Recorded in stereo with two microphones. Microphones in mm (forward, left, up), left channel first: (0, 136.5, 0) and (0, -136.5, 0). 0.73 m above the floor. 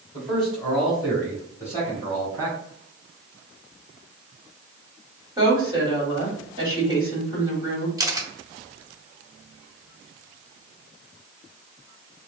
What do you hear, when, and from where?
0.1 s a man speaking: 5° left (ahead or behind), 2.5 m; by 2.6 s 10° right (ahead or behind), 4.5 m
5.4 s a woman speaking: 15° right (ahead or behind), 2.5 m
8.0 s a camera shutter: 15° right (ahead or behind), 0.7 m